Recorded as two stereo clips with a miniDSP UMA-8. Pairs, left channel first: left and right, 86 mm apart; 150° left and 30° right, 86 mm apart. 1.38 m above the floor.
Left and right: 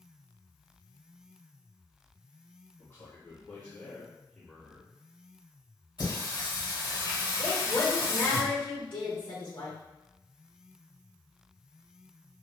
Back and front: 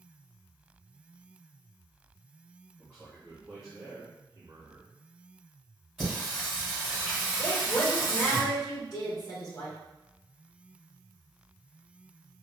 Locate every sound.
2.8 s a man speaking: 60° left, 1.5 m; by 4.9 s 15° right, 0.8 m
6.0 s singing: 60° left, 1.9 m
7.4 s a woman speaking: 110° left, 1.3 m